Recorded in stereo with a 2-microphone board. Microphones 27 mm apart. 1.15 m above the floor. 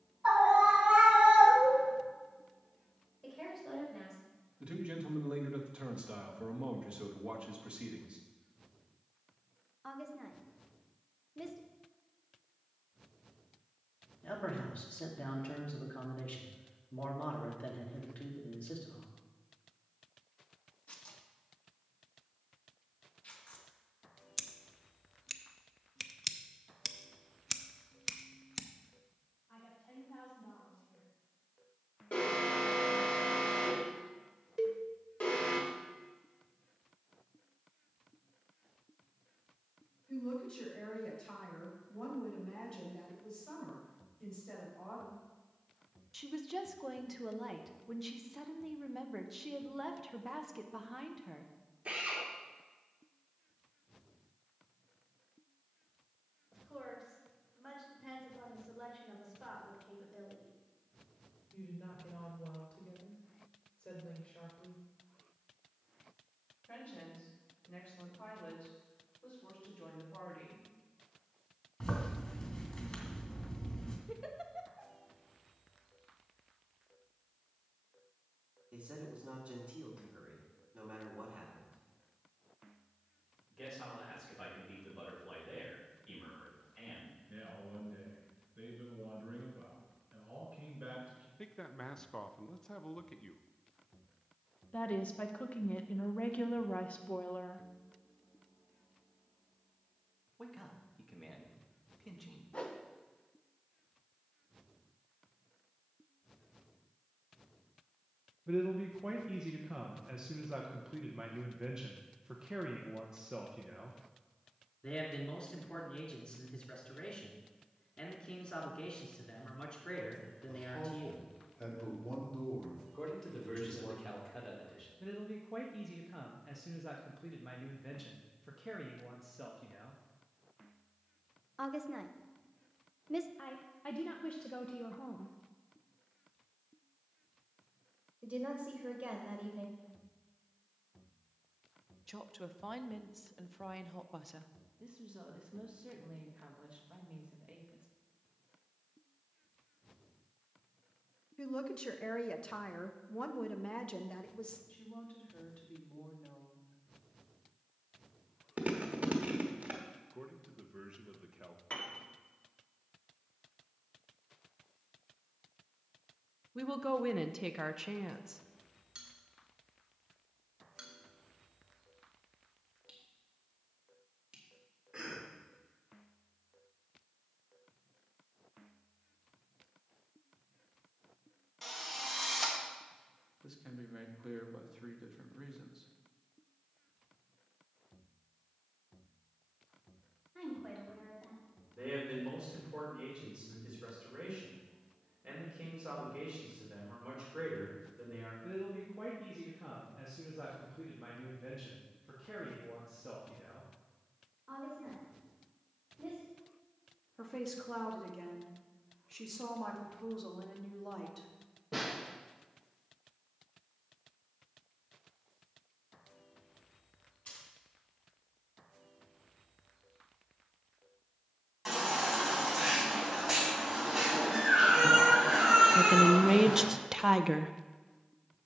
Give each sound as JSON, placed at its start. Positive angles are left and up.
{"t": 0.2, "sound": "a scream", "side_deg": -40, "distance_m": 4.5}
{"t": 3.2, "sound": "a woman speaking", "side_deg": 5, "distance_m": 4.0}
{"t": 4.6, "sound": "a man speaking", "side_deg": -45, "distance_m": 1.9}
{"t": 9.8, "sound": "a woman speaking", "side_deg": -5, "distance_m": 1.2}
{"t": 14.2, "sound": "a man speaking", "side_deg": 60, "distance_m": 2.0}
{"t": 20.9, "sound": "tearing paper", "side_deg": 65, "distance_m": 1.5}
{"t": 24.4, "sound": "scissors", "side_deg": 5, "distance_m": 0.5}
{"t": 29.5, "sound": "a woman speaking", "side_deg": 75, "distance_m": 5.0}
{"t": 32.1, "sound": "an alarm", "side_deg": 75, "distance_m": 4.0}
{"t": 34.6, "sound": "a cowbell", "side_deg": -15, "distance_m": 1.6}
{"t": 40.1, "sound": "a woman speaking", "side_deg": 30, "distance_m": 5.0}
{"t": 46.1, "sound": "a woman speaking", "side_deg": -5, "distance_m": 1.1}
{"t": 51.9, "sound": "a drill", "side_deg": -45, "distance_m": 3.5}
{"t": 56.5, "sound": "a woman speaking", "side_deg": 0, "distance_m": 3.5}
{"t": 61.5, "sound": "a woman speaking", "side_deg": 45, "distance_m": 5.0}
{"t": 66.7, "sound": "a woman speaking", "side_deg": 65, "distance_m": 4.0}
{"t": 71.8, "sound": "a zipper", "side_deg": 35, "distance_m": 2.5}
{"t": 74.1, "sound": "a giggle", "side_deg": -25, "distance_m": 1.1}
{"t": 78.7, "sound": "a man speaking", "side_deg": -45, "distance_m": 3.0}
{"t": 83.5, "sound": "a man speaking", "side_deg": 15, "distance_m": 5.5}
{"t": 87.3, "sound": "a man speaking", "side_deg": -65, "distance_m": 6.0}
{"t": 91.4, "sound": "a man speaking", "side_deg": 20, "distance_m": 0.6}
{"t": 94.7, "sound": "a woman speaking", "side_deg": 60, "distance_m": 1.0}
{"t": 100.4, "sound": "a man speaking", "side_deg": 5, "distance_m": 1.7}
{"t": 102.5, "sound": "a whoosh", "side_deg": 50, "distance_m": 1.1}
{"t": 108.5, "sound": "a man speaking", "side_deg": -25, "distance_m": 1.0}
{"t": 114.8, "sound": "a man speaking", "side_deg": 40, "distance_m": 3.0}
{"t": 120.5, "sound": "a man speaking", "side_deg": 30, "distance_m": 3.0}
{"t": 122.9, "sound": "a man speaking", "side_deg": 20, "distance_m": 3.5}
{"t": 125.0, "sound": "a man speaking", "side_deg": 0, "distance_m": 1.0}
{"t": 131.6, "sound": "a woman speaking", "side_deg": -10, "distance_m": 0.8}
{"t": 133.4, "sound": "a woman speaking", "side_deg": 50, "distance_m": 0.7}
{"t": 138.2, "sound": "a woman speaking", "side_deg": -65, "distance_m": 1.3}
{"t": 142.1, "sound": "a woman speaking", "side_deg": 0, "distance_m": 0.6}
{"t": 144.8, "sound": "a woman speaking", "side_deg": -45, "distance_m": 1.7}
{"t": 151.4, "sound": "a woman speaking", "side_deg": 40, "distance_m": 0.8}
{"t": 154.7, "sound": "a woman speaking", "side_deg": 60, "distance_m": 2.0}
{"t": 158.6, "sound": "chewing", "side_deg": -75, "distance_m": 1.1}
{"t": 160.1, "sound": "a man speaking", "side_deg": -30, "distance_m": 1.3}
{"t": 161.7, "sound": "a piano", "side_deg": 55, "distance_m": 1.5}
{"t": 166.6, "sound": "a woman speaking", "side_deg": -15, "distance_m": 0.6}
{"t": 168.9, "sound": "a bell", "side_deg": -35, "distance_m": 2.0}
{"t": 174.9, "sound": "a cough", "side_deg": -30, "distance_m": 3.0}
{"t": 181.6, "sound": "a drill", "side_deg": 5, "distance_m": 1.9}
{"t": 183.4, "sound": "a man speaking", "side_deg": -15, "distance_m": 1.5}
{"t": 190.3, "sound": "a woman speaking", "side_deg": 0, "distance_m": 3.5}
{"t": 191.8, "sound": "a man speaking", "side_deg": -30, "distance_m": 3.5}
{"t": 198.4, "sound": "a man speaking", "side_deg": 0, "distance_m": 2.0}
{"t": 204.5, "sound": "a woman speaking", "side_deg": -50, "distance_m": 3.0}
{"t": 207.2, "sound": "a woman speaking", "side_deg": 5, "distance_m": 2.0}
{"t": 211.7, "sound": "a snare drum", "side_deg": -5, "distance_m": 1.0}
{"t": 217.2, "sound": "a dropped coin", "side_deg": 60, "distance_m": 3.5}
{"t": 221.7, "sound": "a baby crying", "side_deg": -10, "distance_m": 4.5}
{"t": 225.8, "sound": "a woman speaking", "side_deg": -20, "distance_m": 0.7}